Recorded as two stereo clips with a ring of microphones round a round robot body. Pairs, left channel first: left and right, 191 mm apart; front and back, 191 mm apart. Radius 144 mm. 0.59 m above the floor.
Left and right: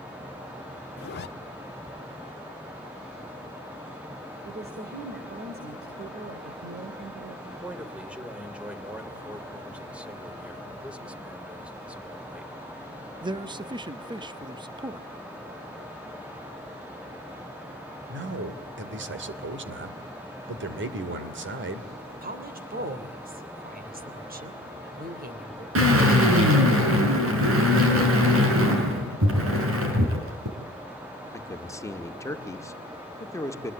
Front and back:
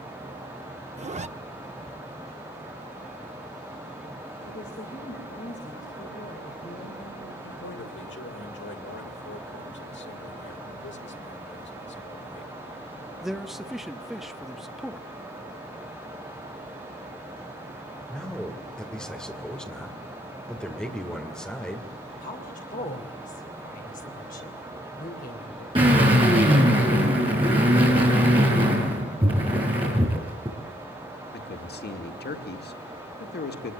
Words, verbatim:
Point of leisure, I enjoy more the four corners of the single year. Businessman knows it's right. There are sufficient fish for their support. No, at least I suppose not. But there may be one inside. College boys, his lordship. I couldn't see any turkeys, but there was good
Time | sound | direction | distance
1.0 | a zipper | 125° left | 0.9 m
4.5 | a woman speaking | 55° right | 2.5 m
7.5 | a man speaking | 5° right | 3 m
13.2 | a man speaking | 95° right | 0.8 m
18.1 | a man speaking | 85° right | 2.5 m
22.2 | a woman speaking | 50° right | 3 m
25.8 | a drill | 110° right | 6 m
31.3 | a man speaking | 15° left | 2 m